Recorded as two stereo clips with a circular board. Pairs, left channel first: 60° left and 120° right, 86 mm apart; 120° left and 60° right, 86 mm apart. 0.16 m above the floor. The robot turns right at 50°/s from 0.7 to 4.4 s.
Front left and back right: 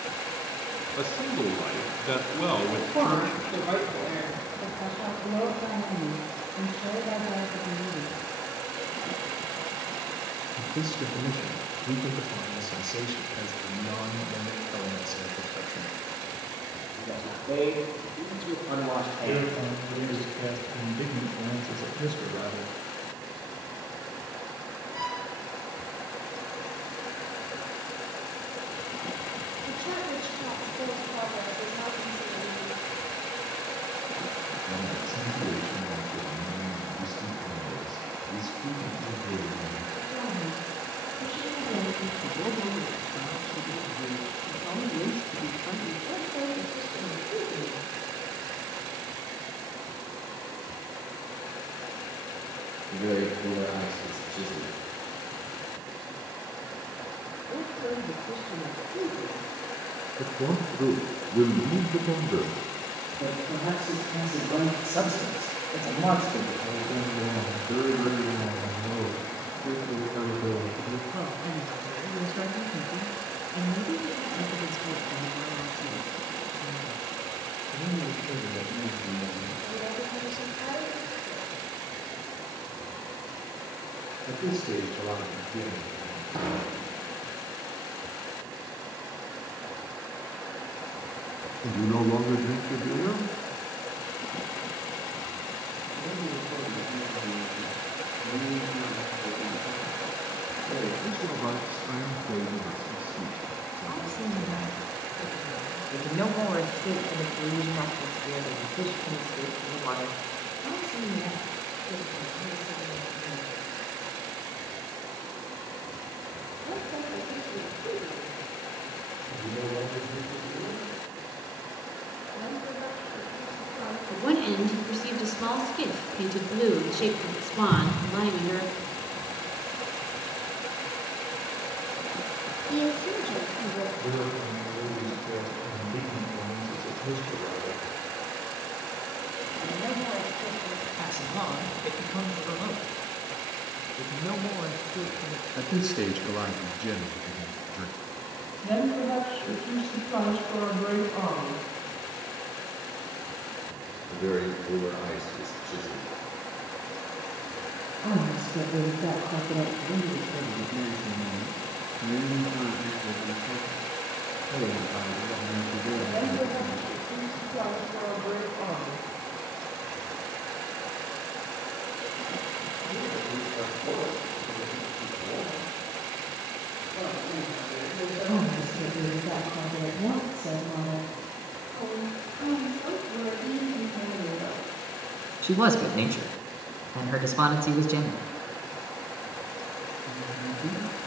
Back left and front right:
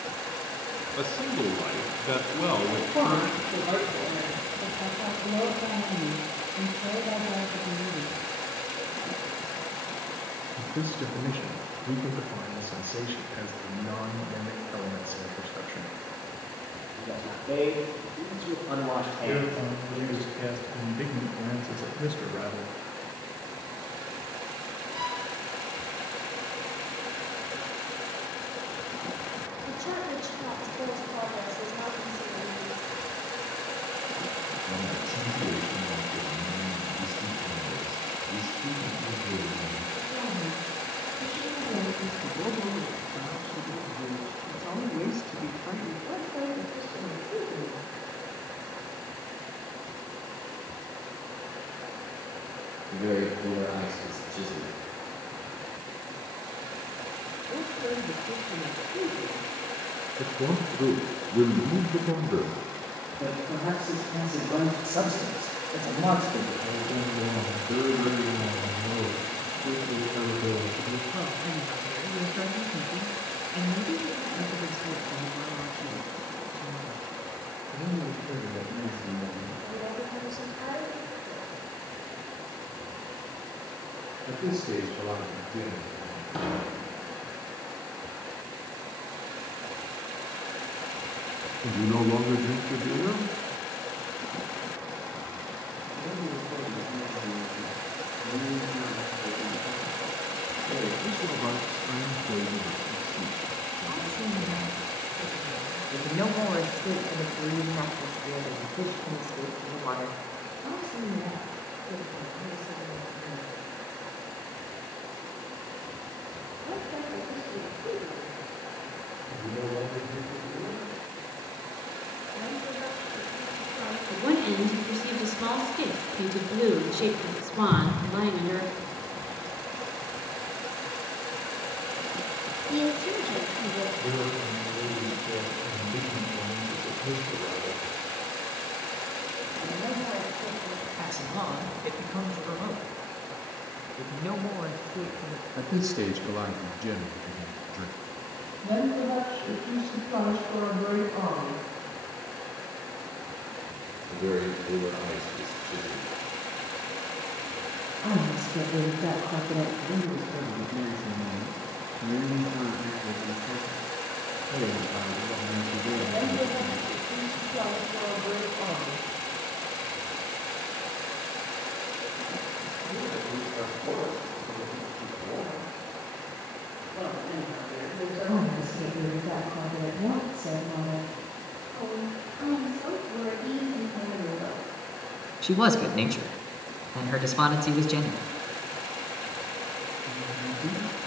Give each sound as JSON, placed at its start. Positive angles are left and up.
{"t": 0.9, "sound": "a man speaking", "azimuth_deg": 60, "distance_m": 1.3}
{"t": 2.8, "sound": "a woman speaking", "azimuth_deg": -130, "distance_m": 3.5}
{"t": 4.8, "sound": "a woman speaking", "azimuth_deg": -115, "distance_m": 3.0}
{"t": 10.6, "sound": "a man speaking", "azimuth_deg": -120, "distance_m": 1.8}
{"t": 17.0, "sound": "a man speaking", "azimuth_deg": -130, "distance_m": 4.5}
{"t": 19.2, "sound": "a man speaking", "azimuth_deg": -135, "distance_m": 2.5}
{"t": 24.9, "sound": "a violin", "azimuth_deg": -75, "distance_m": 2.0}
{"t": 29.7, "sound": "a woman speaking", "azimuth_deg": -100, "distance_m": 3.0}
{"t": 34.7, "sound": "a man speaking", "azimuth_deg": -150, "distance_m": 4.0}
{"t": 40.0, "sound": "a woman speaking", "azimuth_deg": -110, "distance_m": 4.0}
{"t": 42.2, "sound": "a man speaking", "azimuth_deg": 120, "distance_m": 1.2}
{"t": 44.5, "sound": "a woman speaking", "azimuth_deg": 50, "distance_m": 1.0}
{"t": 46.0, "sound": "a woman speaking", "azimuth_deg": -135, "distance_m": 5.5}
{"t": 52.9, "sound": "a man speaking", "azimuth_deg": -115, "distance_m": 4.0}
{"t": 57.5, "sound": "a woman speaking", "azimuth_deg": -115, "distance_m": 3.5}
{"t": 60.2, "sound": "a man speaking", "azimuth_deg": -105, "distance_m": 1.6}
{"t": 63.2, "sound": "a man speaking", "azimuth_deg": -125, "distance_m": 5.5}
{"t": 64.8, "sound": "a man speaking", "azimuth_deg": -65, "distance_m": 4.5}
{"t": 66.6, "sound": "a man speaking", "azimuth_deg": -75, "distance_m": 4.0}
{"t": 71.1, "sound": "a woman speaking", "azimuth_deg": -125, "distance_m": 1.8}
{"t": 77.7, "sound": "a man speaking", "azimuth_deg": -125, "distance_m": 4.0}
{"t": 79.6, "sound": "a woman speaking", "azimuth_deg": -95, "distance_m": 2.5}
{"t": 84.3, "sound": "a man speaking", "azimuth_deg": -90, "distance_m": 5.0}
{"t": 86.3, "sound": "dishes clattering", "azimuth_deg": -155, "distance_m": 3.0}
{"t": 91.6, "sound": "a man speaking", "azimuth_deg": 35, "distance_m": 1.1}
{"t": 96.0, "sound": "a man speaking", "azimuth_deg": -120, "distance_m": 8.0}
{"t": 101.0, "sound": "a man speaking", "azimuth_deg": -95, "distance_m": 1.3}
{"t": 103.9, "sound": "a woman speaking", "azimuth_deg": -10, "distance_m": 1.9}
{"t": 105.9, "sound": "a woman speaking", "azimuth_deg": 120, "distance_m": 1.6}
{"t": 110.6, "sound": "a woman speaking", "azimuth_deg": -40, "distance_m": 3.5}
{"t": 116.6, "sound": "a woman speaking", "azimuth_deg": -100, "distance_m": 8.0}
{"t": 119.3, "sound": "a man speaking", "azimuth_deg": -140, "distance_m": 4.0}
{"t": 122.3, "sound": "a woman speaking", "azimuth_deg": -130, "distance_m": 2.5}
{"t": 124.1, "sound": "a woman speaking", "azimuth_deg": -20, "distance_m": 2.0}
{"t": 127.7, "sound": "an explosion", "azimuth_deg": -150, "distance_m": 2.0}
{"t": 132.7, "sound": "a woman speaking", "azimuth_deg": -5, "distance_m": 1.2}
{"t": 134.0, "sound": "a man speaking", "azimuth_deg": -145, "distance_m": 3.5}
{"t": 139.6, "sound": "a woman speaking", "azimuth_deg": -50, "distance_m": 3.0}
{"t": 140.9, "sound": "a man speaking", "azimuth_deg": -75, "distance_m": 1.8}
{"t": 144.0, "sound": "a woman speaking", "azimuth_deg": -120, "distance_m": 1.1}
{"t": 145.6, "sound": "a man speaking", "azimuth_deg": -45, "distance_m": 1.4}
{"t": 148.6, "sound": "a woman speaking", "azimuth_deg": -35, "distance_m": 5.0}
{"t": 154.1, "sound": "a man speaking", "azimuth_deg": -30, "distance_m": 2.5}
{"t": 158.0, "sound": "a woman speaking", "azimuth_deg": -105, "distance_m": 7.0}
{"t": 159.8, "sound": "a man speaking", "azimuth_deg": -80, "distance_m": 2.0}
{"t": 166.1, "sound": "a woman speaking", "azimuth_deg": -100, "distance_m": 3.5}
{"t": 172.9, "sound": "a man speaking", "azimuth_deg": -110, "distance_m": 7.0}
{"t": 176.9, "sound": "a woman speaking", "azimuth_deg": -125, "distance_m": 7.0}
{"t": 178.3, "sound": "a woman speaking", "azimuth_deg": -75, "distance_m": 3.0}
{"t": 181.7, "sound": "a woman speaking", "azimuth_deg": -105, "distance_m": 6.5}
{"t": 183.1, "sound": "a woman speaking", "azimuth_deg": -130, "distance_m": 5.0}
{"t": 185.4, "sound": "a man speaking", "azimuth_deg": -155, "distance_m": 1.3}
{"t": 190.1, "sound": "a man speaking", "azimuth_deg": -145, "distance_m": 6.0}